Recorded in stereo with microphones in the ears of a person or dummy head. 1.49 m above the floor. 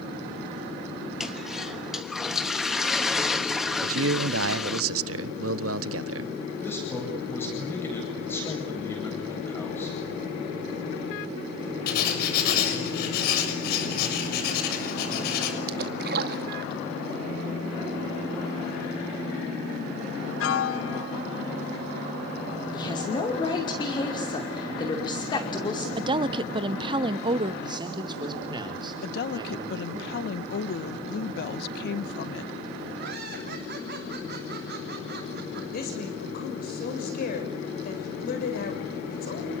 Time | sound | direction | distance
1.2 | a toilet flushing | centre (ahead or behind) | 1.3 m
3.8 | a man speaking | 75° right (ahead or behind) | 1.2 m
6.6 | a man speaking | 15° left (ahead or behind) | 8.5 m
11.9 | writing | 55° left (ahead or behind) | 6.5 m
15.7 | a splash | 60° right (ahead or behind) | 1.9 m
20.4 | a piano | 70° left (ahead or behind) | 0.8 m
22.7 | a woman speaking | 25° left (ahead or behind) | 5 m
26.0 | a woman speaking | 30° right (ahead or behind) | 0.7 m
27.6 | a man speaking | 25° right (ahead or behind) | 3.5 m
29.0 | a woman speaking | 60° left (ahead or behind) | 1.1 m
33.0 | laughter | 60° right (ahead or behind) | 3.5 m
35.7 | a woman speaking | 50° left (ahead or behind) | 7 m